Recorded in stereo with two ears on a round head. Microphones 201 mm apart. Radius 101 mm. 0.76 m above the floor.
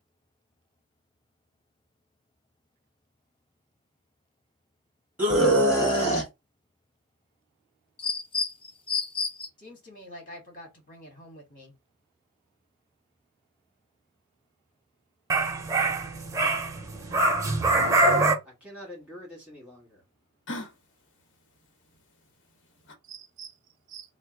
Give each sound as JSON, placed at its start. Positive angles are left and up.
{"t": 5.2, "sound": "a scream", "side_deg": -10, "distance_m": 1.5}
{"t": 8.0, "sound": "a bird", "side_deg": 25, "distance_m": 0.6}
{"t": 9.6, "sound": "a woman speaking", "side_deg": 35, "distance_m": 1.7}
{"t": 15.3, "sound": "a dog barking", "side_deg": -15, "distance_m": 0.6}
{"t": 18.4, "sound": "a man speaking", "side_deg": -5, "distance_m": 1.9}
{"t": 20.5, "sound": "a gasp", "side_deg": 55, "distance_m": 0.9}
{"t": 23.0, "sound": "a bird", "side_deg": -60, "distance_m": 0.6}